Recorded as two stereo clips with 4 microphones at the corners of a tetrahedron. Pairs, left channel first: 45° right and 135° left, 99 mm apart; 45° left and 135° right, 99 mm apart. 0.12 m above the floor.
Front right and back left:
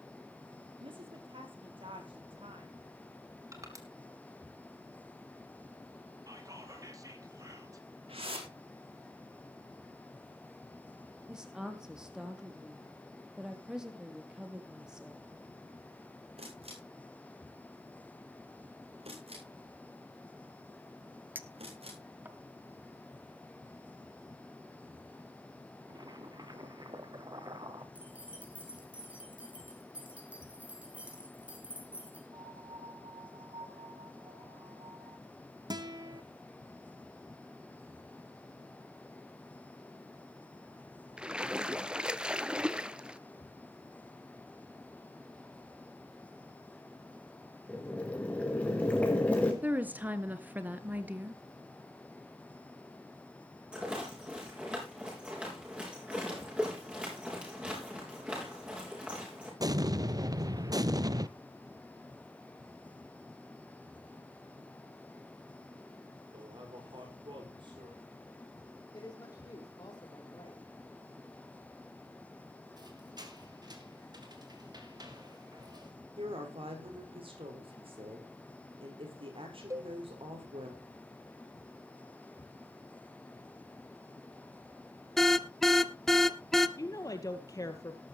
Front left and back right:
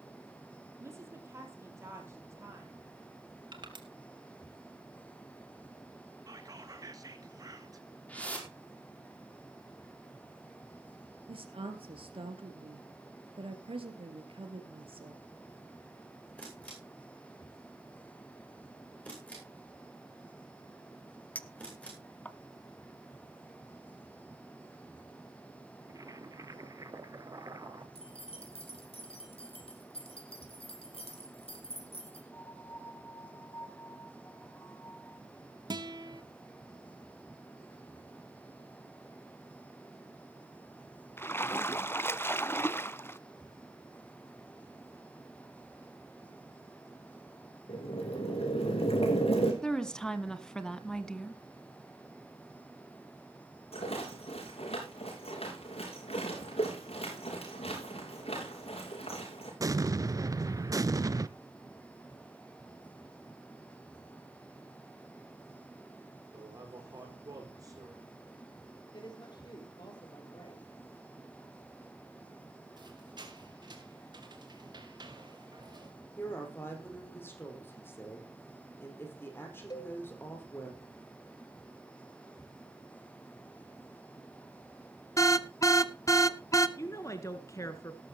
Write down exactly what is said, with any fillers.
Missus McCaskey dodged in time. I got a missing fruit. This answer startled me, but I presently recovered myself. There is time enough for that, my dear. We'll have a hot run, sir. It is much used, also by bread. Here are five hundred pistoles, he said. And if the action goes off well. You know I don't care for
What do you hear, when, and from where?
0.8 s a woman speaking: 165° left, 4.5 m
3.5 s crushing: 170° right, 2.5 m
6.3 s whispering: straight behind, 2.5 m
8.1 s a whoosh: 120° left, 4.5 m
11.3 s a woman speaking: 145° right, 3 m
16.4 s a camera shutter: 125° left, 9 m
21.4 s a clink: 100° left, 0.9 m
25.9 s boiling: 175° left, 1.4 m
27.9 s keys jangling: 60° left, 4.5 m
32.3 s a piano: 115° left, 4.5 m
35.7 s a guitar: straight behind, 1.1 m
41.2 s a splash: 70° left, 0.6 m
47.7 s boiling: 30° left, 3.5 m
49.6 s a woman speaking: 115° left, 1.2 m
53.7 s a rattle: 55° left, 8 m
59.6 s an explosion: 175° left, 0.7 m
66.3 s a man speaking: 170° left, 7 m
68.9 s a woman speaking: 5° left, 4.5 m
72.8 s a squeak: straight behind, 4 m
76.2 s a woman speaking: 110° left, 5.5 m
79.7 s a cowbell: 85° left, 2.5 m
85.2 s an alarm: 40° left, 0.8 m
86.8 s a woman speaking: 5° right, 1.8 m